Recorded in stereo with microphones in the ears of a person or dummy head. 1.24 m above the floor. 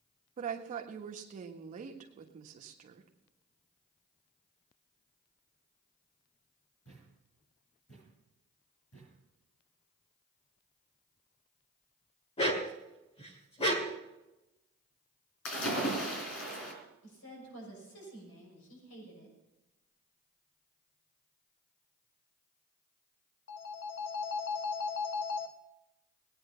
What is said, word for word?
But I thought you were staying late with Missus Sturt. He said 'twas a sissy name and he hated it.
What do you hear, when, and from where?
0.4 s a woman speaking: 40° right (ahead or behind), 1.5 m
6.8 s a thud: 75° left (ahead or behind), 6.5 m
12.4 s a dog barking: 30° left (ahead or behind), 1.8 m
15.4 s a splash: 75° left (ahead or behind), 4 m
17.0 s a woman speaking: 80° left, 6.5 m
23.5 s a phone ringing: 65° left (ahead or behind), 0.8 m